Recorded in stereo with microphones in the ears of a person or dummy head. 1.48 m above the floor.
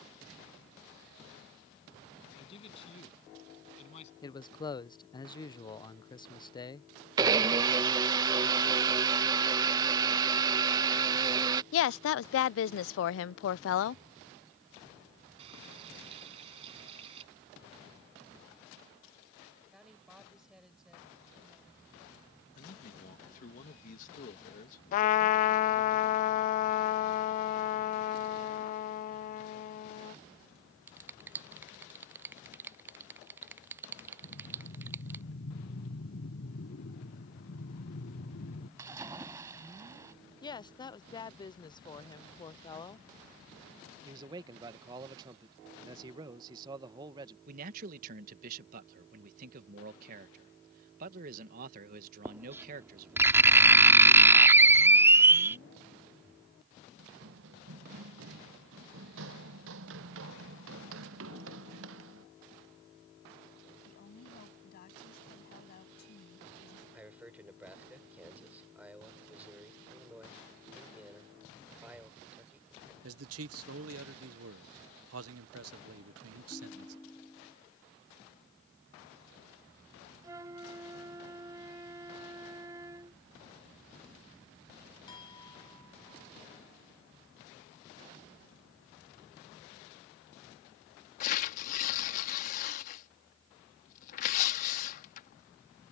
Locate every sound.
2.4 s a man speaking: 35° left (ahead or behind); by 4.1 s 40° left (ahead or behind)
4.2 s a man speaking: 20° left (ahead or behind)
7.2 s a blender: 20° right (ahead or behind)
11.7 s a woman speaking: 75° left (ahead or behind)
15.4 s a running tap: 30° right (ahead or behind)
19.7 s a woman speaking: 5° right (ahead or behind)
22.6 s a man speaking: 50° left (ahead or behind)
24.9 s a trumpet: 45° left (ahead or behind)
30.9 s a finger snap: 15° right (ahead or behind)
34.2 s breathing: 55° left (ahead or behind)
38.8 s a splash: 15° right (ahead or behind)
40.4 s a woman speaking: 20° left (ahead or behind)
44.0 s a man speaking: 25° right (ahead or behind)
47.5 s a man speaking: 50° right (ahead or behind)
52.2 s writing: 15° right (ahead or behind)
57.0 s running footsteps: 75° right (ahead or behind)
63.9 s a woman speaking: 55° left (ahead or behind)
66.9 s a man speaking: 5° right (ahead or behind)
73.0 s a man speaking: 80° right
76.5 s a ringtone: 5° left (ahead or behind)
80.2 s a flute: 25° right (ahead or behind)
85.1 s a clink: 20° left (ahead or behind)
91.2 s tearing paper: 45° left (ahead or behind)